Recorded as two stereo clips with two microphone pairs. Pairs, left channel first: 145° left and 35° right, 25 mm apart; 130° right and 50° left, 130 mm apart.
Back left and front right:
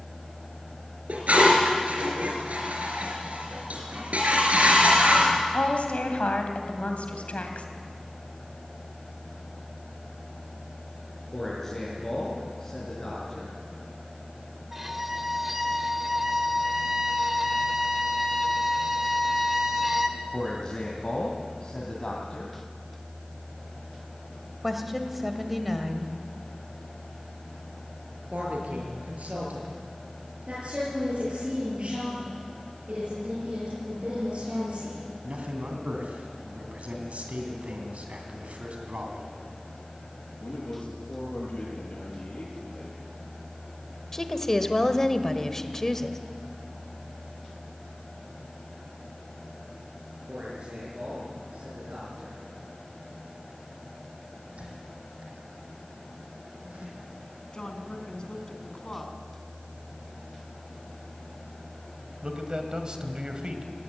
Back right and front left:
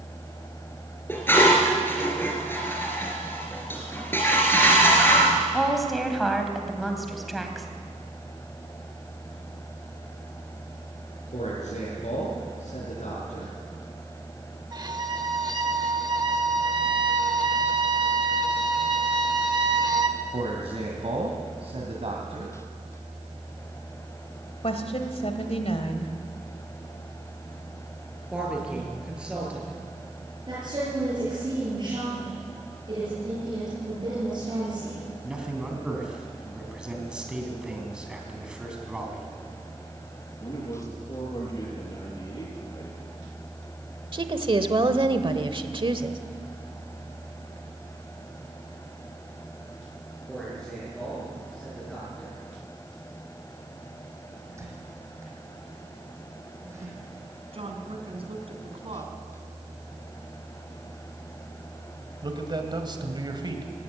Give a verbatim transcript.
Paul stared hard at the monster's tracks. For example, said the doctor. For example, said the doctor. Question seventy-nine. Barbecue consultant. That certainly is exceedingly shocking. It is an impudent and villainous fantasy. Nothing on earth can represent the state of things after the first volley. When it was the four hundred ninety-eighth. She can see as well as anybody if she chooses. For example, said the doctor. John Perkins looked at the clock. Look at that dust under your feet.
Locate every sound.
1.1 s dishes clattering: 55° right, 4 m
5.5 s a woman speaking: 140° left, 2.5 m
11.3 s a man speaking: 145° right, 5.5 m
14.7 s a violin: 35° left, 1.5 m
20.3 s a man speaking: 85° left, 2.5 m
24.6 s a woman speaking: 120° right, 2 m
28.3 s a woman speaking: 30° right, 6 m
30.5 s a woman speaking: straight ahead, 8 m
35.2 s a man speaking: 30° right, 3 m
40.4 s a man speaking: 175° left, 7 m
44.1 s a woman speaking: 80° left, 1.4 m
50.3 s a man speaking: 40° right, 7.5 m
54.5 s a squeak: 15° right, 3.5 m
57.5 s a woman speaking: 90° left, 3.5 m
62.2 s a man speaking: 5° left, 2.5 m